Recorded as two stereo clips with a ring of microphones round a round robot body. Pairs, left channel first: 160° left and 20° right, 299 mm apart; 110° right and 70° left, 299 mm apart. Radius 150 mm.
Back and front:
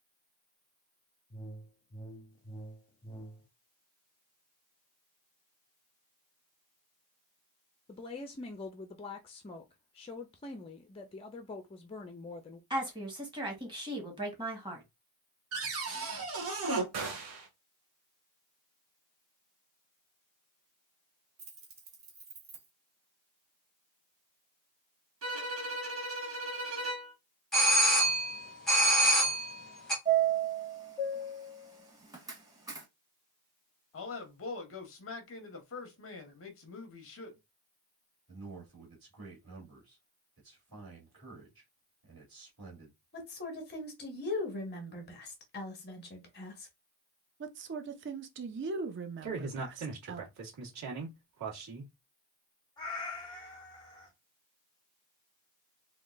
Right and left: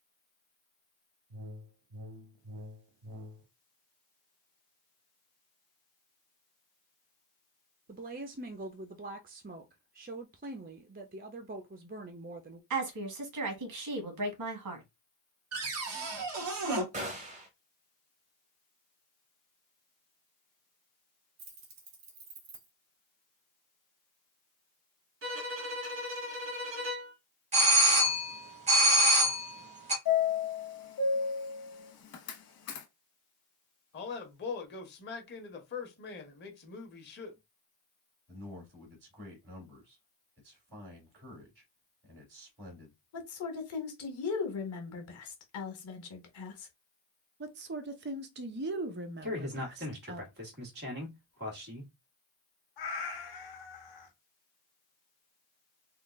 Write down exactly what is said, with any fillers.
The blaze mingled with the black smoke showed plainly that the other boat was burning more than... As for your sister, I think she will break my heart. I'll let a bullet go smack into the first man that makes a move he shouldn't. The North, with its great numbers, its fine courage, and its splendid... What sort of things do you remember best? Alice ventured to ask. What sort of things do you remember Carrie has not best? finished her Al breakfast, Miss Channing, quoth she.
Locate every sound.
1.3 s a whoosh: 85° left, 0.6 m
7.9 s a woman speaking: 100° left, 0.5 m
12.7 s a woman speaking: 50° left, 1.5 m
15.5 s a cupboard door: 25° left, 1.2 m
16.9 s a gunshot: 5° left, 0.9 m
21.4 s keys jangling: 30° left, 1.7 m
25.2 s a violin: 20° left, 1.6 m
27.5 s a doorbell: 70° left, 1.3 m
30.1 s a chime: 100° right, 1.0 m
33.9 s a man speaking: 165° right, 1.2 m
38.3 s a man speaking: 15° left, 2 m
43.1 s a woman speaking: 150° right, 1.5 m
47.4 s a woman speaking: 20° left, 0.7 m
49.2 s a man speaking: 10° left, 1.7 m
52.8 s a cat meowing: 125° right, 1.2 m